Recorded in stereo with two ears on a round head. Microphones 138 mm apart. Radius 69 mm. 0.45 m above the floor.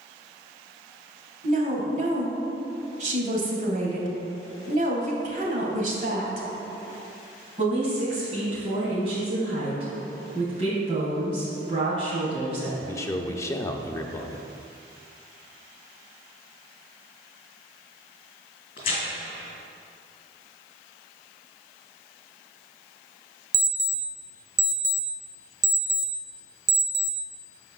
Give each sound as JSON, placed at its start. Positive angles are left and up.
{"t": 1.4, "sound": "a woman speaking", "side_deg": -50, "distance_m": 2.5}
{"t": 7.6, "sound": "a woman speaking", "side_deg": -35, "distance_m": 4.0}
{"t": 12.8, "sound": "a man speaking", "side_deg": 20, "distance_m": 0.7}
{"t": 18.8, "sound": "tearing paper", "side_deg": 40, "distance_m": 3.0}
{"t": 23.5, "sound": "an alarm clock", "side_deg": -55, "distance_m": 0.7}